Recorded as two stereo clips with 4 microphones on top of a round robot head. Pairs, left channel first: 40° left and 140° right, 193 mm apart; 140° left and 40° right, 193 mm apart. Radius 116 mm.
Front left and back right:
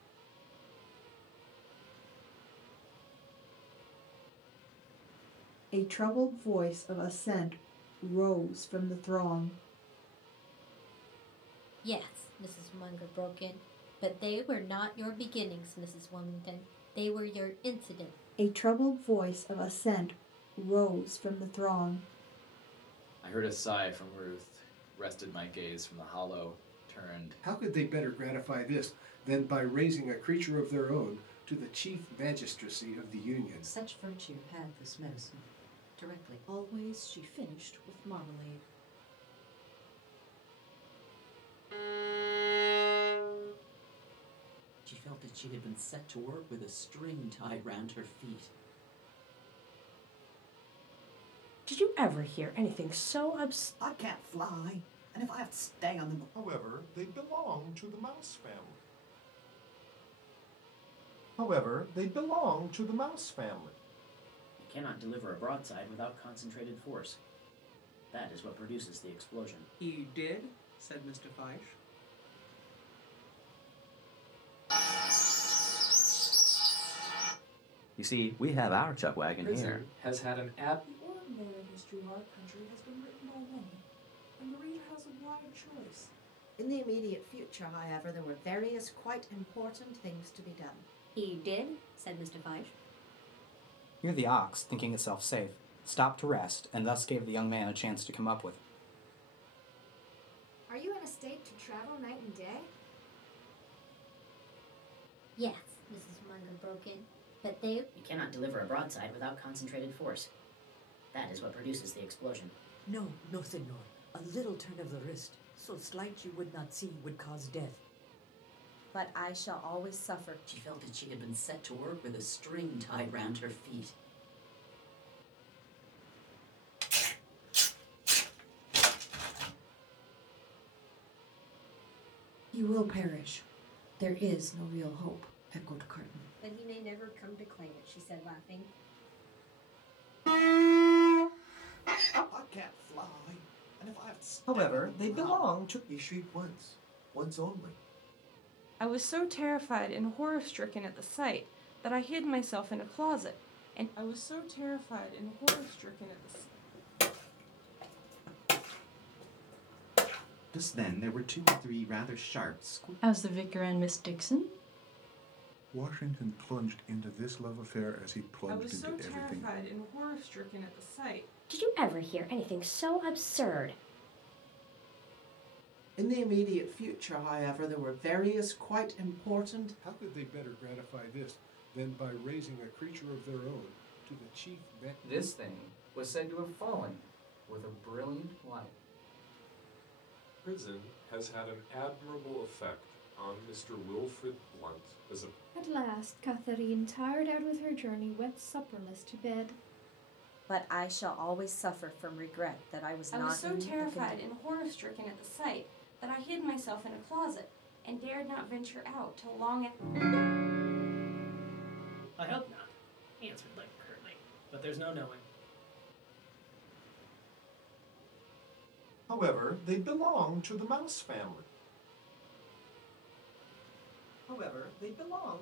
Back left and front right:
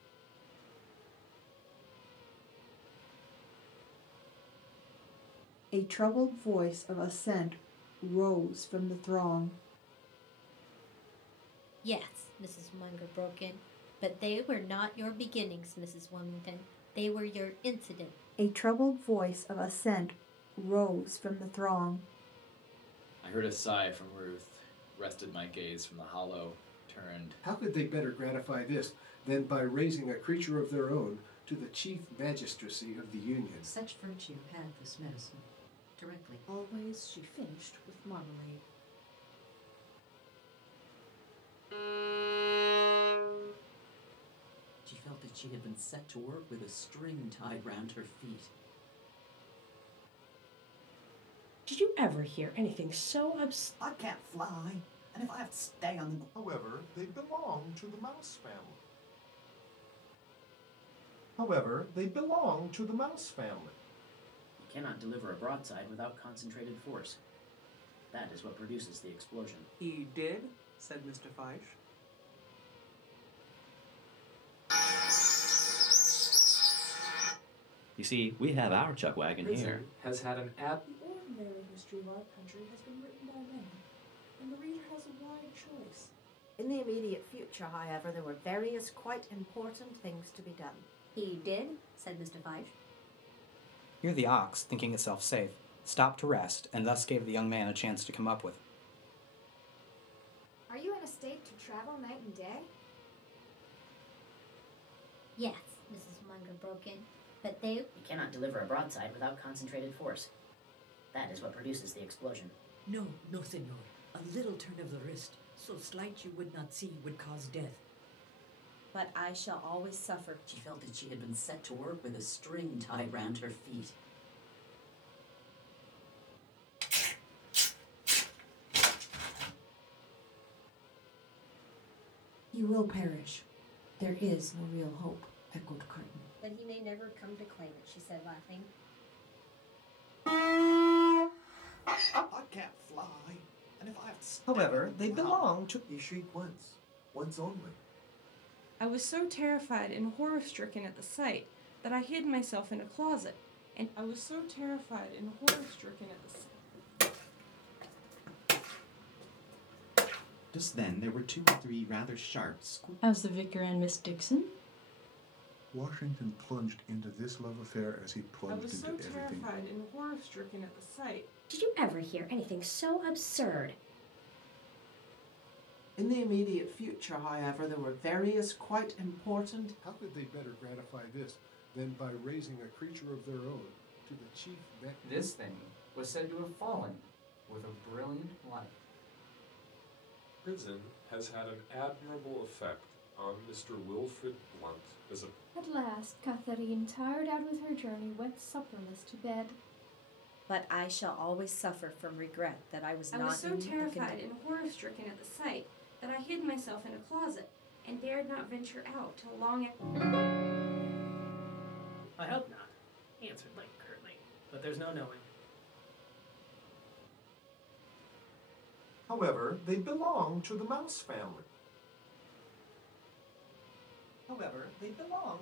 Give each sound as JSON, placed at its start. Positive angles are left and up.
{"t": 5.7, "sound": "a woman speaking", "azimuth_deg": 85, "distance_m": 0.8}
{"t": 11.8, "sound": "a woman speaking", "azimuth_deg": 100, "distance_m": 0.7}
{"t": 18.4, "sound": "a woman speaking", "azimuth_deg": 65, "distance_m": 0.6}
{"t": 23.2, "sound": "a man speaking", "azimuth_deg": 100, "distance_m": 0.9}
{"t": 27.4, "sound": "a man speaking", "azimuth_deg": -165, "distance_m": 1.3}
{"t": 33.6, "sound": "a woman speaking", "azimuth_deg": -85, "distance_m": 1.7}
{"t": 36.5, "sound": "a woman speaking", "azimuth_deg": -165, "distance_m": 0.7}
{"t": 41.7, "sound": "a violin", "azimuth_deg": 180, "distance_m": 0.9}
{"t": 44.9, "sound": "a woman speaking", "azimuth_deg": -175, "distance_m": 0.8}
{"t": 51.7, "sound": "a woman speaking", "azimuth_deg": -65, "distance_m": 0.7}
{"t": 53.8, "sound": "a man speaking", "azimuth_deg": -115, "distance_m": 1.6}
{"t": 56.4, "sound": "a man speaking", "azimuth_deg": -155, "distance_m": 0.8}
{"t": 61.4, "sound": "a man speaking", "azimuth_deg": -75, "distance_m": 0.7}
{"t": 64.6, "sound": "a man speaking", "azimuth_deg": 10, "distance_m": 0.9}
{"t": 69.8, "sound": "a woman speaking", "azimuth_deg": 35, "distance_m": 0.8}
{"t": 74.7, "sound": "a bird", "azimuth_deg": 110, "distance_m": 1.0}
{"t": 78.0, "sound": "a man speaking", "azimuth_deg": -25, "distance_m": 0.5}
{"t": 79.4, "sound": "a man speaking", "azimuth_deg": -115, "distance_m": 1.5}
{"t": 80.9, "sound": "a woman speaking", "azimuth_deg": -80, "distance_m": 1.6}
{"t": 86.6, "sound": "a woman speaking", "azimuth_deg": 60, "distance_m": 0.8}
{"t": 91.2, "sound": "a woman speaking", "azimuth_deg": -105, "distance_m": 0.9}
{"t": 94.0, "sound": "a man speaking", "azimuth_deg": 95, "distance_m": 0.5}
{"t": 100.7, "sound": "a woman speaking", "azimuth_deg": -155, "distance_m": 1.7}
{"t": 105.4, "sound": "a woman speaking", "azimuth_deg": 65, "distance_m": 0.9}
{"t": 108.0, "sound": "a man speaking", "azimuth_deg": -120, "distance_m": 1.4}
{"t": 112.9, "sound": "a woman speaking", "azimuth_deg": -30, "distance_m": 0.7}
{"t": 118.9, "sound": "a woman speaking", "azimuth_deg": -15, "distance_m": 0.7}
{"t": 120.5, "sound": "a woman speaking", "azimuth_deg": -150, "distance_m": 1.4}
{"t": 126.8, "sound": "tearing paper", "azimuth_deg": -90, "distance_m": 1.5}
{"t": 132.5, "sound": "a woman speaking", "azimuth_deg": -145, "distance_m": 1.5}
{"t": 136.4, "sound": "a woman speaking", "azimuth_deg": 75, "distance_m": 1.3}
{"t": 140.3, "sound": "a shout", "azimuth_deg": -120, "distance_m": 1.5}
{"t": 142.3, "sound": "a man speaking", "azimuth_deg": 90, "distance_m": 0.9}
{"t": 144.5, "sound": "a man speaking", "azimuth_deg": 90, "distance_m": 0.6}
{"t": 145.9, "sound": "a man speaking", "azimuth_deg": -115, "distance_m": 1.2}
{"t": 148.8, "sound": "a woman speaking", "azimuth_deg": -55, "distance_m": 0.6}
{"t": 154.0, "sound": "a woman speaking", "azimuth_deg": -5, "distance_m": 0.8}
{"t": 155.5, "sound": "hammering", "azimuth_deg": -15, "distance_m": 0.7}
{"t": 160.5, "sound": "a man speaking", "azimuth_deg": 155, "distance_m": 0.7}
{"t": 163.0, "sound": "a woman speaking", "azimuth_deg": 140, "distance_m": 0.7}
{"t": 165.7, "sound": "a man speaking", "azimuth_deg": -80, "distance_m": 0.5}
{"t": 168.5, "sound": "a woman speaking", "azimuth_deg": -150, "distance_m": 1.6}
{"t": 171.5, "sound": "a woman speaking", "azimuth_deg": -55, "distance_m": 0.7}
{"t": 176.0, "sound": "a woman speaking", "azimuth_deg": -145, "distance_m": 1.7}
{"t": 179.8, "sound": "a man speaking", "azimuth_deg": -165, "distance_m": 0.7}
{"t": 185.0, "sound": "a man speaking", "azimuth_deg": -85, "distance_m": 1.4}
{"t": 190.4, "sound": "a man speaking", "azimuth_deg": 95, "distance_m": 1.3}
{"t": 195.6, "sound": "a woman speaking", "azimuth_deg": -100, "distance_m": 0.9}
{"t": 200.5, "sound": "a woman speaking", "azimuth_deg": 110, "distance_m": 0.7}
{"t": 203.1, "sound": "a woman speaking", "azimuth_deg": -80, "distance_m": 1.5}
{"t": 209.8, "sound": "a piano", "azimuth_deg": -135, "distance_m": 1.6}
{"t": 212.2, "sound": "a woman speaking", "azimuth_deg": -150, "distance_m": 1.1}
{"t": 219.1, "sound": "a man speaking", "azimuth_deg": -115, "distance_m": 1.4}
{"t": 224.3, "sound": "a man speaking", "azimuth_deg": 95, "distance_m": 1.2}